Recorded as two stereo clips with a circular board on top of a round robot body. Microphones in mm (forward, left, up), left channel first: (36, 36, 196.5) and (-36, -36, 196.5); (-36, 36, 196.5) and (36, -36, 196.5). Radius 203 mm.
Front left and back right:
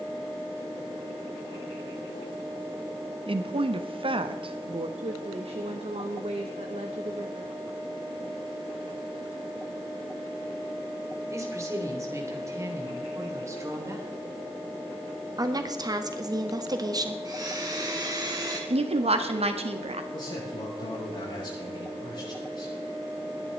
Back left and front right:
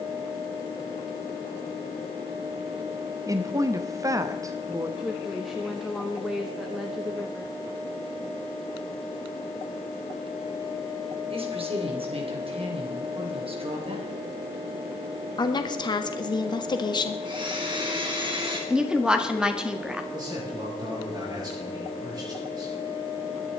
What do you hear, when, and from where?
3.3 s a woman speaking: 105° right, 1.1 m
5.0 s a woman speaking: 130° right, 1.3 m
11.3 s a woman speaking: 75° right, 3.5 m
15.4 s a woman speaking: 175° left, 1.8 m
17.2 s a blender: 85° right, 3.5 m
18.7 s a woman speaking: 130° right, 1.9 m
20.1 s a man speaking: 10° left, 6.5 m